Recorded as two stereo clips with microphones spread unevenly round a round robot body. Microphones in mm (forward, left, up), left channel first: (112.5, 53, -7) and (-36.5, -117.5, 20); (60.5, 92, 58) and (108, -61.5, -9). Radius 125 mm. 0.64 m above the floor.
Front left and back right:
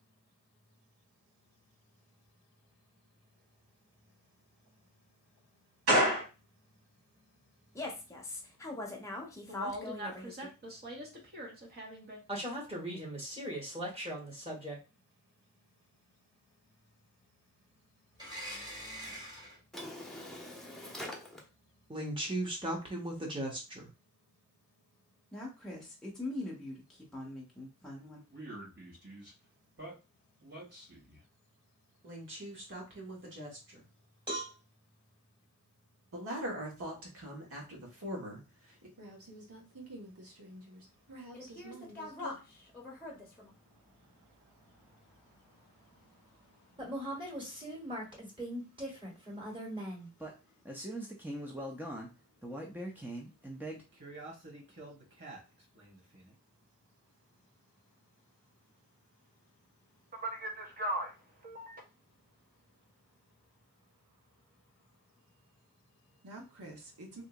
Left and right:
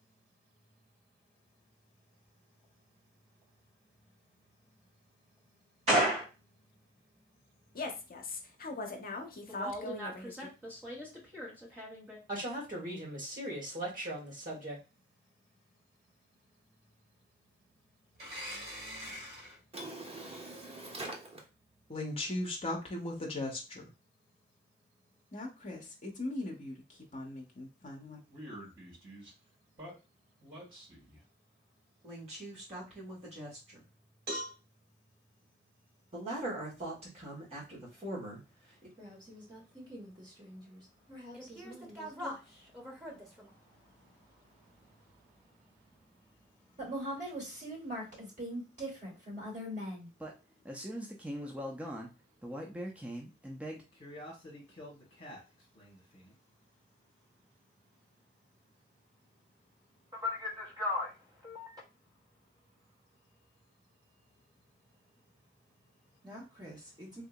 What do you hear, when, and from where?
5.9 s a gunshot: 110° right, 2 m
7.8 s a woman speaking: 100° left, 0.8 m
9.5 s a woman speaking: 105° right, 1.3 m
12.3 s a woman speaking: 65° right, 2 m
18.1 s a blender: 55° right, 2.5 m
19.7 s a drawer: 35° right, 0.9 m
21.9 s a woman speaking: 170° left, 0.8 m
25.3 s a woman speaking: 110° left, 0.8 m
28.3 s a man speaking: 100° right, 2.5 m
32.0 s a woman speaking: 100° right, 1.9 m
34.3 s a cowbell: 60° right, 1.7 m
36.1 s a man speaking: 110° right, 1.6 m
39.0 s a woman speaking: 120° right, 1.4 m
41.3 s a woman speaking: 25° right, 1.0 m
46.8 s a woman speaking: 60° right, 2.5 m
50.2 s a man speaking: 45° right, 0.6 m
53.9 s a man speaking: 175° right, 1.2 m
60.1 s a man speaking: 90° right, 1.1 m
66.2 s a woman speaking: 125° right, 1.2 m